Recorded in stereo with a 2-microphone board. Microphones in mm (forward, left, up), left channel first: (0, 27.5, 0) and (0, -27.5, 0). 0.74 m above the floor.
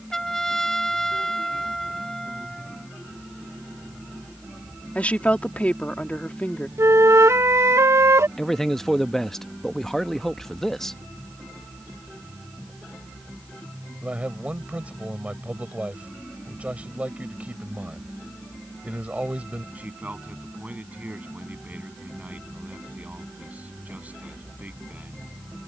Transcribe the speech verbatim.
As she felt the paper under her finger. Everything is for the best, but we hardly hoped for this. But I have one principle in my public life, which I should like you to keep in mind. It has always been... She felt at the point of tears when he bade her good night and left the office just as Big Ben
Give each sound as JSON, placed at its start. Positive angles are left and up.
{"t": 0.1, "sound": "a trumpet", "side_deg": 10}
{"t": 5.0, "sound": "a woman speaking", "side_deg": 25}
{"t": 6.8, "sound": "a flute", "side_deg": -60}
{"t": 8.4, "sound": "a man speaking", "side_deg": 5}
{"t": 14.0, "sound": "a man speaking", "side_deg": -25}
{"t": 19.8, "sound": "a man speaking", "side_deg": -25}